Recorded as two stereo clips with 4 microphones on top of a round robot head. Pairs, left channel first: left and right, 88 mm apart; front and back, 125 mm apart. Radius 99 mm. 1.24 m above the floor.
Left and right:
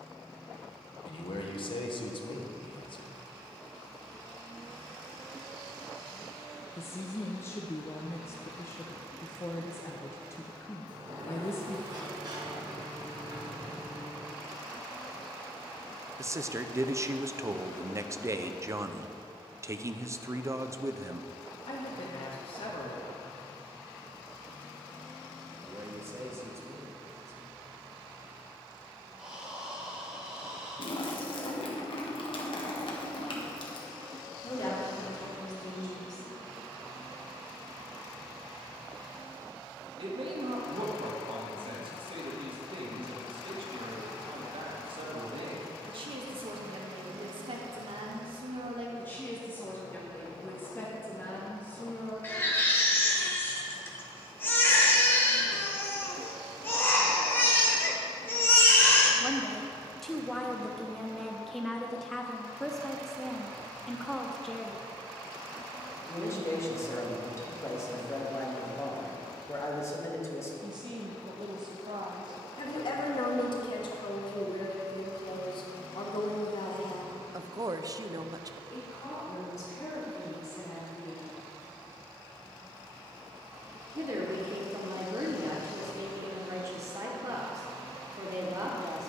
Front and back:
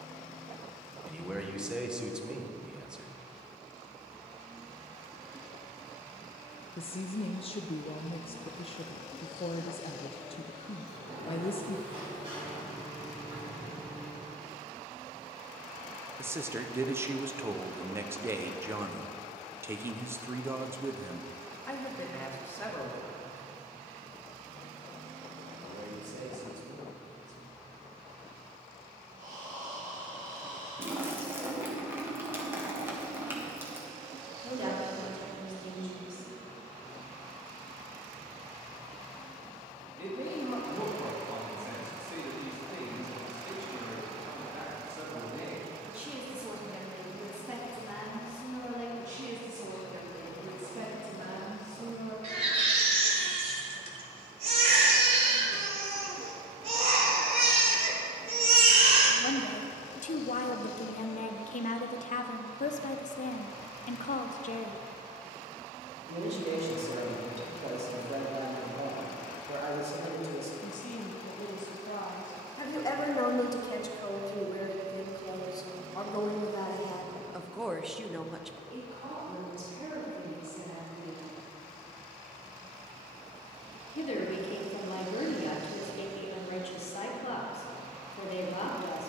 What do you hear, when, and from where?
1.1 s a man speaking: 95° left, 1.4 m
6.8 s a woman speaking: 30° left, 0.6 m
10.8 s a sliding door: 130° right, 2 m
16.2 s a man speaking: 120° right, 0.6 m
21.7 s a man speaking: 70° left, 1.9 m
25.5 s a man speaking: 150° right, 2 m
29.2 s breathing: 170° right, 2.5 m
30.8 s a splash: 105° left, 1.7 m
34.4 s a woman speaking: 130° left, 3.5 m
40.0 s a man speaking: 110° right, 2 m
45.9 s a woman speaking: 100° right, 2 m
49.0 s a woman speaking: 155° left, 1.9 m
52.2 s a baby crying: 150° left, 1.4 m
59.2 s a woman speaking: straight ahead, 0.8 m
66.1 s a man speaking: 145° left, 2 m
70.6 s a woman speaking: 40° right, 1.2 m
72.6 s a woman speaking: 60° left, 1.4 m
77.3 s a woman speaking: 95° right, 0.6 m
78.7 s a woman speaking: 140° left, 3.5 m
84.0 s a woman speaking: 35° right, 1.1 m